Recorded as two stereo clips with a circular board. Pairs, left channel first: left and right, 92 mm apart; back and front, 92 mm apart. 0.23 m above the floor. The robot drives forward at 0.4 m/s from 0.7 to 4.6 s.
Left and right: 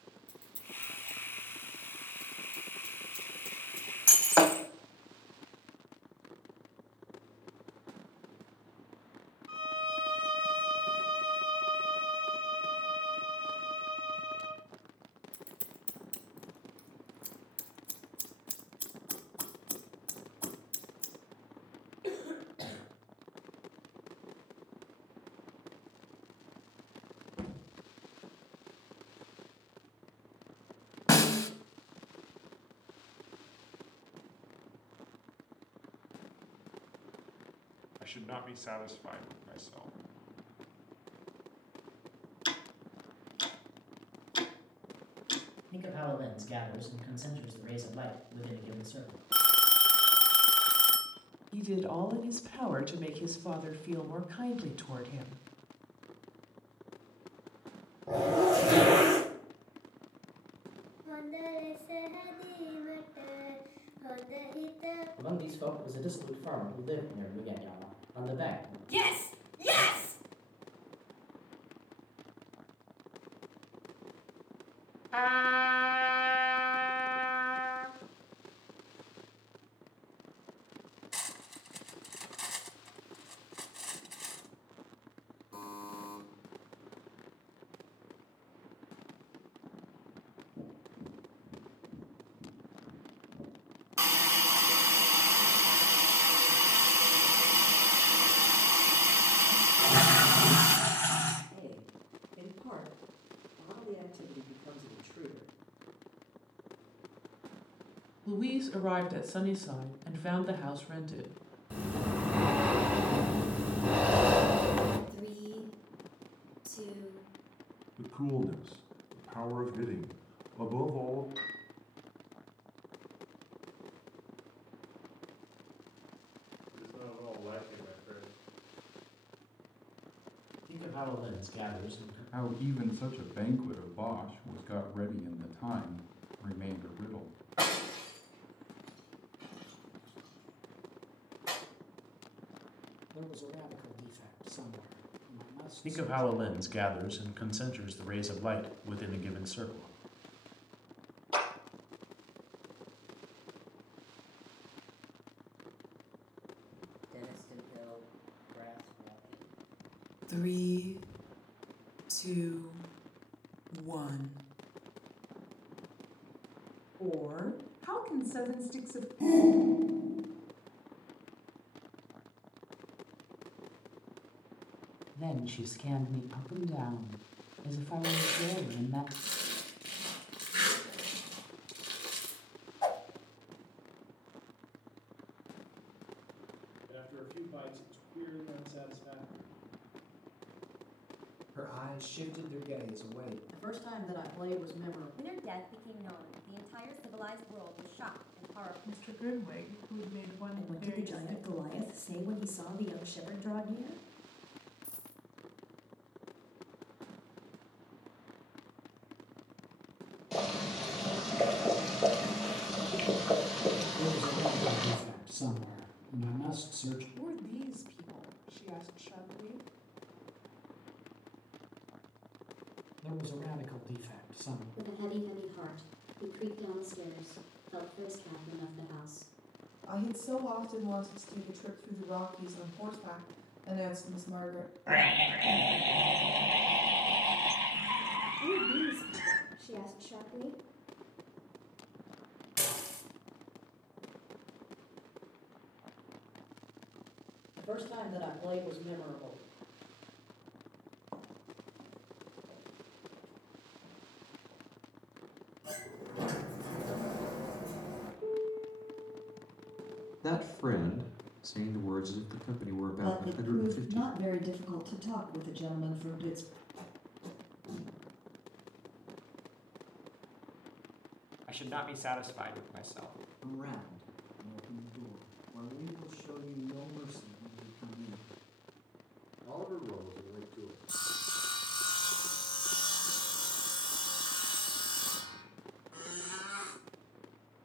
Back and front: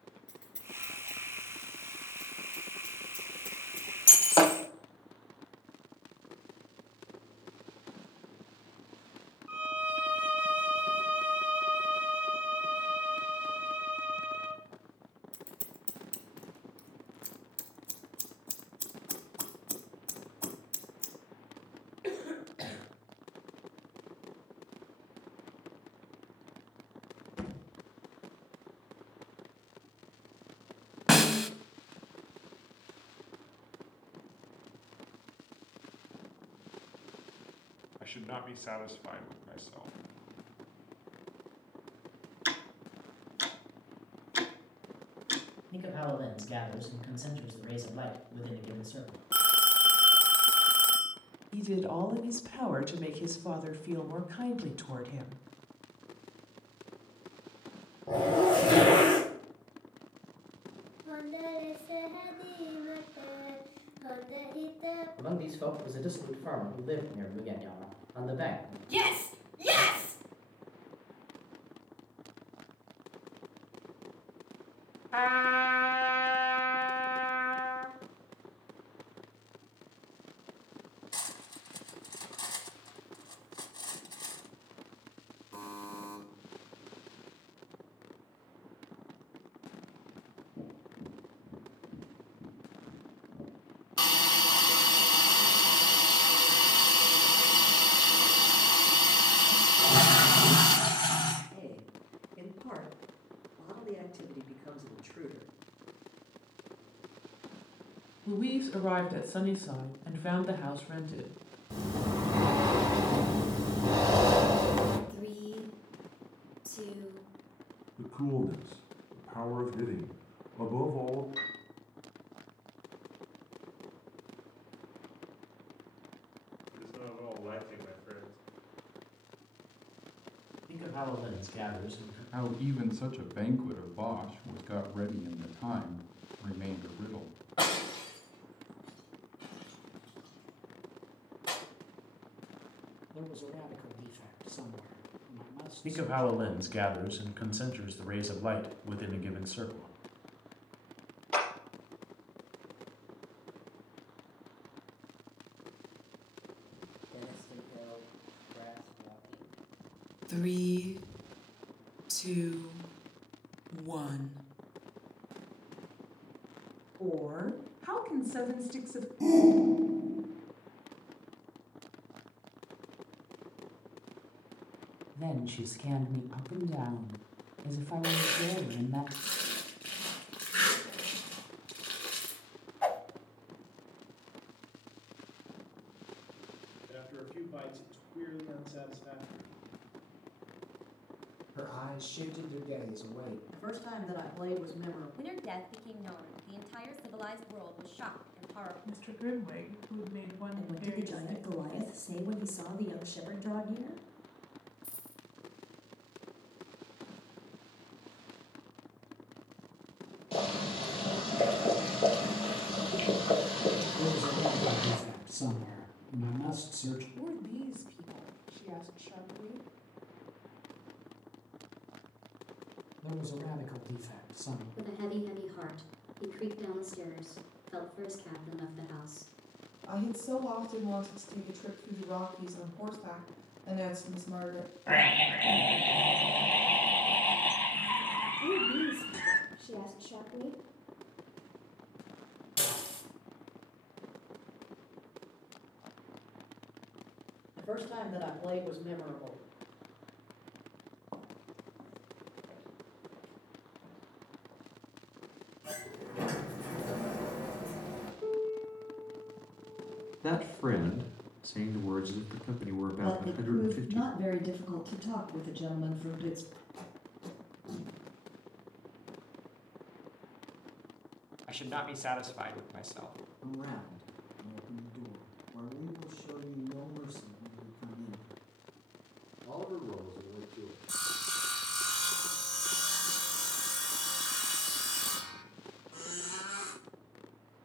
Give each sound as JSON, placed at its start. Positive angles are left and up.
{"t": 0.3, "sound": "scissors", "azimuth_deg": -80, "distance_m": 2.5}
{"t": 4.1, "sound": "breaking glass", "azimuth_deg": 165, "distance_m": 2.5}
{"t": 9.5, "sound": "a violin", "azimuth_deg": -70, "distance_m": 0.7}
{"t": 15.3, "sound": "scissors", "azimuth_deg": -40, "distance_m": 0.9}
{"t": 22.0, "sound": "a cough", "azimuth_deg": -80, "distance_m": 4.0}
{"t": 27.4, "sound": "a thud", "azimuth_deg": -85, "distance_m": 1.0}
{"t": 31.1, "sound": "a snare drum", "azimuth_deg": 85, "distance_m": 0.6}
{"t": 38.0, "sound": "a man speaking", "azimuth_deg": -150, "distance_m": 1.1}
{"t": 42.5, "sound": "ticking", "azimuth_deg": 65, "distance_m": 0.6}
{"t": 45.7, "sound": "a man speaking", "azimuth_deg": -130, "distance_m": 4.0}
{"t": 49.3, "sound": "a phone ringing", "azimuth_deg": 15, "distance_m": 0.6}
{"t": 51.5, "sound": "a woman speaking", "azimuth_deg": -35, "distance_m": 1.0}
{"t": 58.1, "sound": "a zipper", "azimuth_deg": -140, "distance_m": 3.0}
{"t": 61.0, "sound": "singing", "azimuth_deg": -45, "distance_m": 1.5}
{"t": 65.2, "sound": "a man speaking", "azimuth_deg": -75, "distance_m": 3.5}
{"t": 68.9, "sound": "a shout", "azimuth_deg": 55, "distance_m": 1.5}
{"t": 75.1, "sound": "a trumpet", "azimuth_deg": 150, "distance_m": 1.0}
{"t": 81.1, "sound": "cutlery clinking", "azimuth_deg": -175, "distance_m": 0.7}
{"t": 85.5, "sound": "a buzzer", "azimuth_deg": -110, "distance_m": 4.5}
{"t": 90.6, "sound": "tapping", "azimuth_deg": -120, "distance_m": 2.5}
{"t": 94.0, "sound": "a hiss", "azimuth_deg": -145, "distance_m": 0.6}
{"t": 99.8, "sound": "a toilet flushing", "azimuth_deg": 150, "distance_m": 1.3}
{"t": 101.5, "sound": "a man speaking", "azimuth_deg": -95, "distance_m": 3.5}
{"t": 108.3, "sound": "a woman speaking", "azimuth_deg": -165, "distance_m": 1.0}
{"t": 111.7, "sound": "breathing", "azimuth_deg": -25, "distance_m": 1.1}
{"t": 115.1, "sound": "a woman speaking", "azimuth_deg": -110, "distance_m": 3.5}
{"t": 118.0, "sound": "a man speaking", "azimuth_deg": -165, "distance_m": 1.2}
{"t": 121.3, "sound": "a piano", "azimuth_deg": -130, "distance_m": 3.0}
{"t": 126.7, "sound": "a man speaking", "azimuth_deg": -90, "distance_m": 4.0}
{"t": 130.7, "sound": "a man speaking", "azimuth_deg": -110, "distance_m": 5.0}
{"t": 132.3, "sound": "a man speaking", "azimuth_deg": 70, "distance_m": 1.0}
{"t": 137.6, "sound": "breaking glass", "azimuth_deg": -140, "distance_m": 3.0}
{"t": 143.1, "sound": "a man speaking", "azimuth_deg": -105, "distance_m": 1.6}
{"t": 145.8, "sound": "a man speaking", "azimuth_deg": -20, "distance_m": 1.0}
{"t": 151.3, "sound": "a clap", "azimuth_deg": -100, "distance_m": 4.0}
{"t": 156.7, "sound": "footsteps", "azimuth_deg": -160, "distance_m": 0.7}
{"t": 160.3, "sound": "a woman speaking", "azimuth_deg": 90, "distance_m": 1.0}
{"t": 167.0, "sound": "a woman speaking", "azimuth_deg": 85, "distance_m": 1.2}
{"t": 169.2, "sound": "a shout", "azimuth_deg": -35, "distance_m": 1.6}
{"t": 175.2, "sound": "a woman speaking", "azimuth_deg": 25, "distance_m": 1.0}
{"t": 178.0, "sound": "crushing", "azimuth_deg": -110, "distance_m": 2.5}
{"t": 182.8, "sound": "a whoosh", "azimuth_deg": 110, "distance_m": 0.5}
{"t": 186.9, "sound": "a man speaking", "azimuth_deg": -100, "distance_m": 4.0}
{"t": 191.6, "sound": "a man speaking", "azimuth_deg": -150, "distance_m": 1.9}
{"t": 193.5, "sound": "a man speaking", "azimuth_deg": 140, "distance_m": 2.0}
{"t": 195.2, "sound": "a woman speaking", "azimuth_deg": -85, "distance_m": 1.0}
{"t": 198.8, "sound": "a woman speaking", "azimuth_deg": 135, "distance_m": 1.2}
{"t": 200.6, "sound": "a woman speaking", "azimuth_deg": 140, "distance_m": 1.9}
{"t": 204.8, "sound": "a dropped coin", "azimuth_deg": -40, "distance_m": 1.3}
{"t": 210.3, "sound": "boiling", "azimuth_deg": 180, "distance_m": 2.0}
{"t": 214.0, "sound": "a man speaking", "azimuth_deg": -120, "distance_m": 4.5}
{"t": 217.1, "sound": "a woman speaking", "azimuth_deg": -20, "distance_m": 1.2}
{"t": 223.0, "sound": "a man speaking", "azimuth_deg": 155, "distance_m": 1.3}
{"t": 224.8, "sound": "a woman speaking", "azimuth_deg": -85, "distance_m": 4.0}
{"t": 229.9, "sound": "a woman speaking", "azimuth_deg": -125, "distance_m": 4.0}
{"t": 234.9, "sound": "a scream", "azimuth_deg": -125, "distance_m": 1.2}
{"t": 238.4, "sound": "a woman speaking", "azimuth_deg": 180, "distance_m": 3.0}
{"t": 242.6, "sound": "dishes clattering", "azimuth_deg": 175, "distance_m": 3.0}
{"t": 247.6, "sound": "a man speaking", "azimuth_deg": -115, "distance_m": 4.5}
{"t": 251.1, "sound": "footsteps", "azimuth_deg": -30, "distance_m": 0.9}
{"t": 255.6, "sound": "a sliding door", "azimuth_deg": -65, "distance_m": 3.0}
{"t": 258.2, "sound": "a piano", "azimuth_deg": -80, "distance_m": 4.0}
{"t": 260.2, "sound": "a man speaking", "azimuth_deg": 115, "distance_m": 1.5}
{"t": 263.0, "sound": "a woman speaking", "azimuth_deg": -120, "distance_m": 4.5}
{"t": 266.5, "sound": "tape being pulled", "azimuth_deg": -90, "distance_m": 4.0}
{"t": 271.5, "sound": "a man speaking", "azimuth_deg": -60, "distance_m": 0.9}
{"t": 273.4, "sound": "a man speaking", "azimuth_deg": 170, "distance_m": 1.9}
{"t": 279.4, "sound": "a man speaking", "azimuth_deg": 165, "distance_m": 3.5}
{"t": 280.9, "sound": "sawing", "azimuth_deg": 90, "distance_m": 2.0}
{"t": 285.9, "sound": "a squeak", "azimuth_deg": -165, "distance_m": 1.9}